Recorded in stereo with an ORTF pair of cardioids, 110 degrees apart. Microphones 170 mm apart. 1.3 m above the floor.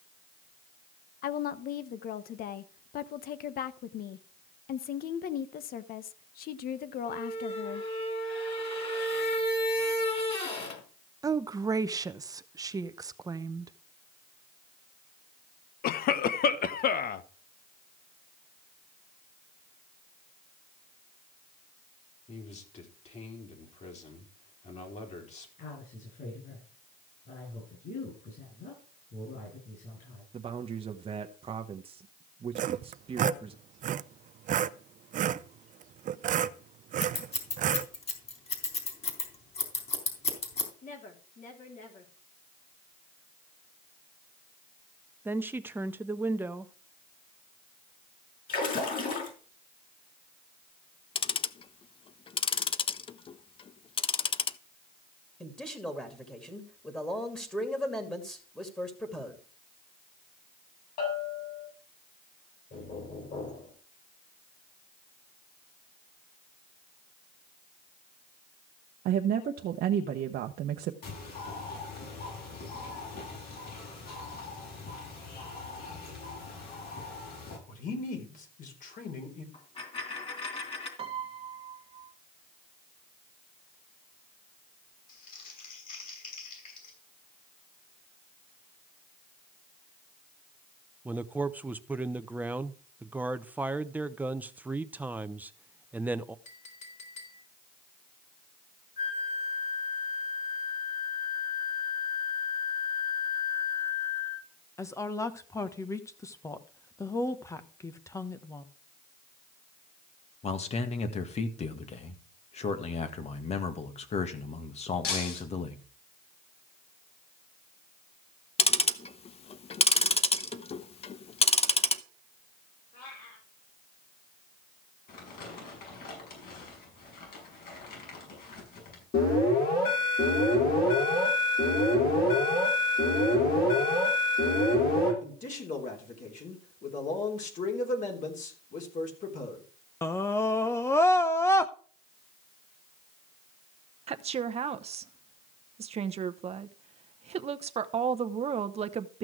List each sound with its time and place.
1.2 s a woman speaking: 60° left, 1.0 m
7.0 s a squeak: 35° left, 3.5 m
11.2 s a woman speaking: 20° right, 0.7 m
15.8 s a cough: 65° left, 0.8 m
22.3 s a man speaking: 40° left, 4 m
25.6 s a woman speaking: 55° left, 9 m
30.3 s a man speaking: 35° right, 1.1 m
32.5 s sawing: 50° right, 0.5 m
37.0 s scissors: 40° left, 3.5 m
40.8 s a woman speaking: 50° left, 3.5 m
45.2 s a woman speaking: 15° right, 1.0 m
48.5 s a splash: 55° left, 5.5 m
51.1 s ticking: 30° left, 0.6 m
55.4 s a man speaking: 5° left, 2.5 m
61.0 s a bell: 60° left, 6 m
62.7 s knocking: 45° left, 5 m
69.0 s a woman speaking: 70° right, 0.9 m
71.0 s a bird: 60° left, 7.5 m
77.7 s a man speaking: 55° left, 4 m
79.5 s a dropped coin: 35° left, 3.5 m
81.0 s a piano: 35° right, 1.8 m
85.1 s crumpling: 55° left, 6 m
91.0 s a man speaking: 10° right, 0.9 m
96.5 s a clink: 40° left, 4 m
99.0 s a flute: 65° left, 7 m
104.8 s a woman speaking: 20° left, 1.2 m
110.4 s a man speaking: 40° left, 2.0 m
115.0 s breaking glass: 70° left, 2.5 m
118.6 s ticking: 35° left, 0.7 m
122.9 s a cat meowing: 60° left, 7 m
125.1 s crumpling: 65° left, 6 m
129.1 s an alarm: 65° left, 6 m
135.2 s a man speaking: 45° left, 3.5 m
140.0 s a scream: 15° left, 0.6 m
144.1 s a woman speaking: 40° right, 0.9 m